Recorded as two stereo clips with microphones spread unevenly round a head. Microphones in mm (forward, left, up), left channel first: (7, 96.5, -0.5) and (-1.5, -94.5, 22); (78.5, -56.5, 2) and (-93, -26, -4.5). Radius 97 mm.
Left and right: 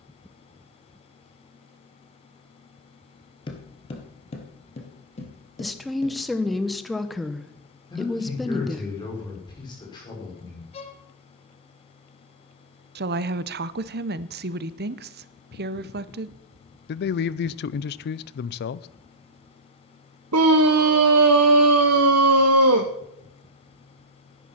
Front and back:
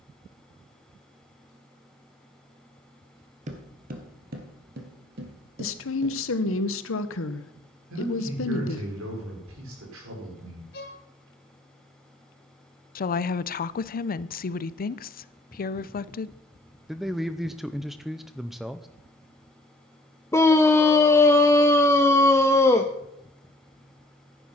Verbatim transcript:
The strange surname struck her. It was Benedict. Over a piece that troubled me. Shall I have a talk with him and see what he thinks? Pierre reflected. Did they leave these two industries to themselves?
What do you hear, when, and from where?
3.5 s footsteps: 150° left, 1.6 m; by 6.6 s 145° left, 3.5 m
5.6 s a woman speaking: straight ahead, 1.0 m
7.9 s a man speaking: 155° left, 4.5 m
10.7 s a violin: 25° left, 1.3 m
12.9 s a woman speaking: 50° right, 0.6 m
16.9 s a man speaking: 85° left, 0.5 m
20.3 s a scream: 85° right, 0.8 m